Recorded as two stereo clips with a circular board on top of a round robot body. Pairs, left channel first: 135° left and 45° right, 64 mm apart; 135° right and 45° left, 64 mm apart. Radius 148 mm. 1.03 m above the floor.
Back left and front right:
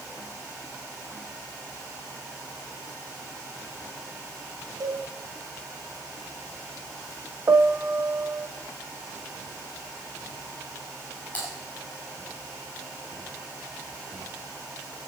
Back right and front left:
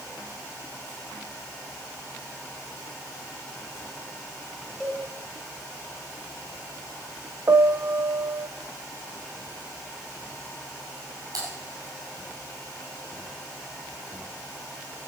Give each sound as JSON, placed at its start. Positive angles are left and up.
{"t": 4.8, "sound": "a cowbell", "azimuth_deg": -50, "distance_m": 2.5}
{"t": 7.5, "sound": "a piano", "azimuth_deg": 0, "distance_m": 0.8}
{"t": 11.3, "sound": "typing on a keyboard", "azimuth_deg": 65, "distance_m": 8.0}